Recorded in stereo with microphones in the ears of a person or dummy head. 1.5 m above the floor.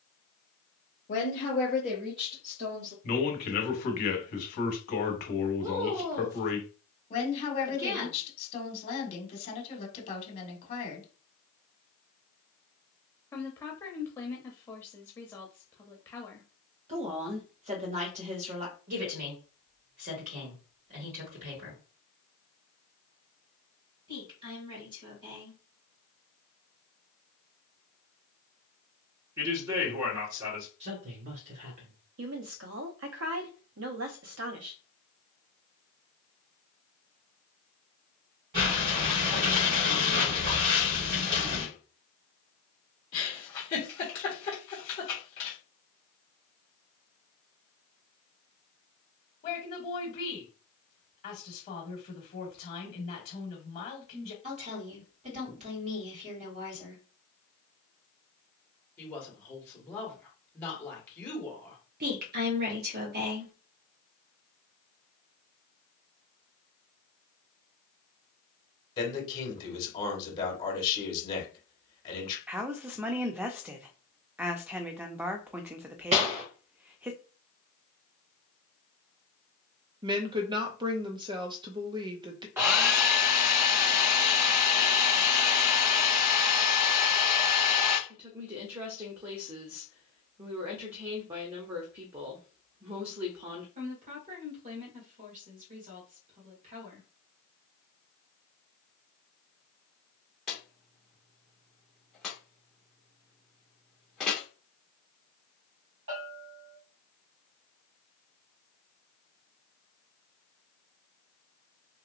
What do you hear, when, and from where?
1.1 s a woman speaking: 50° left (ahead or behind), 1.0 m; by 2.9 s 45° right (ahead or behind), 1.8 m
3.0 s a man speaking: 40° left (ahead or behind), 1.0 m
5.6 s a woman speaking: 20° right (ahead or behind), 0.8 m
7.1 s a woman speaking: 35° left (ahead or behind), 1.4 m
13.3 s a woman speaking: 10° left (ahead or behind), 0.7 m
16.9 s a woman speaking: 40° right (ahead or behind), 1.2 m
18.9 s a woman speaking: 50° right (ahead or behind), 1.8 m
24.1 s a woman speaking: 30° right (ahead or behind), 2.0 m
29.4 s a man speaking: 20° right (ahead or behind), 1.4 m
30.8 s a man speaking: 60° right (ahead or behind), 1.5 m
32.2 s a woman speaking: 80° right, 0.7 m
38.5 s breathing: 50° right (ahead or behind), 1.9 m
43.1 s a giggle: 20° left (ahead or behind), 1.2 m
49.4 s a woman speaking: 35° left (ahead or behind), 1.0 m
54.4 s a woman speaking: 35° right (ahead or behind), 2 m
59.0 s a woman speaking: 10° left (ahead or behind), 1.6 m
62.0 s a woman speaking: 55° right (ahead or behind), 1.0 m
69.0 s a man speaking: 20° left (ahead or behind), 1.5 m
72.5 s a woman speaking: 15° right (ahead or behind), 0.5 m
76.1 s an explosion: 40° right (ahead or behind), 1.2 m
80.0 s a woman speaking: 25° right (ahead or behind), 0.6 m
82.6 s a hair dryer: 15° right (ahead or behind), 0.6 m
88.1 s a woman speaking: 30° right (ahead or behind), 0.7 m
93.8 s a woman speaking: 45° right (ahead or behind), 1.4 m
100.5 s a drawer: centre (ahead or behind), 0.8 m
106.1 s a bell: 60° right (ahead or behind), 1.8 m